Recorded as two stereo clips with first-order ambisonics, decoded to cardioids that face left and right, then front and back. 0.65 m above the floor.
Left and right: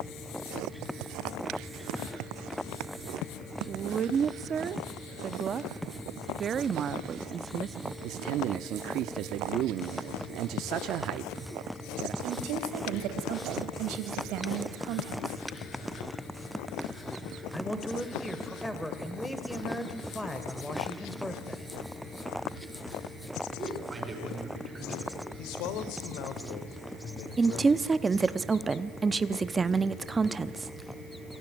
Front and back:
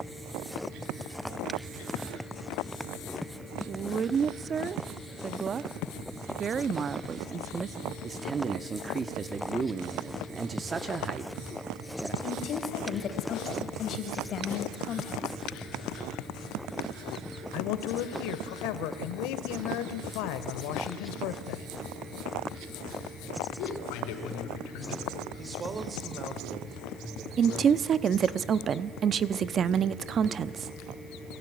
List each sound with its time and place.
3.7 s a woman speaking: 135° right, 0.6 m
8.0 s a man speaking: 115° right, 0.8 m
12.2 s a woman speaking: 55° right, 3.5 m
17.5 s a man speaking: 5° left, 2.5 m
23.6 s a man speaking: 15° right, 5 m
25.4 s a man speaking: 115° left, 3 m
27.4 s a woman speaking: 150° right, 0.8 m